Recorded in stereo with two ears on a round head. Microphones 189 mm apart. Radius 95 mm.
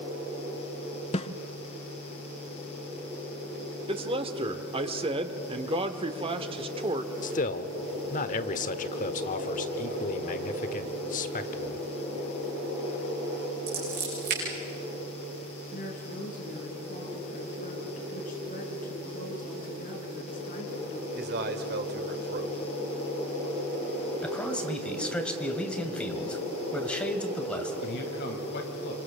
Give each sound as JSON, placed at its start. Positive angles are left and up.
{"t": 1.1, "sound": "a snare drum", "side_deg": 30, "distance_m": 1.1}
{"t": 3.9, "sound": "a man speaking", "side_deg": -25, "distance_m": 1.4}
{"t": 7.2, "sound": "a man speaking", "side_deg": 40, "distance_m": 1.2}
{"t": 13.7, "sound": "scissors", "side_deg": -45, "distance_m": 10.0}
{"t": 15.7, "sound": "a woman speaking", "side_deg": 40, "distance_m": 5.0}
{"t": 21.1, "sound": "a man speaking", "side_deg": -50, "distance_m": 1.9}
{"t": 24.2, "sound": "a man speaking", "side_deg": 5, "distance_m": 2.5}
{"t": 27.8, "sound": "a man speaking", "side_deg": 55, "distance_m": 3.0}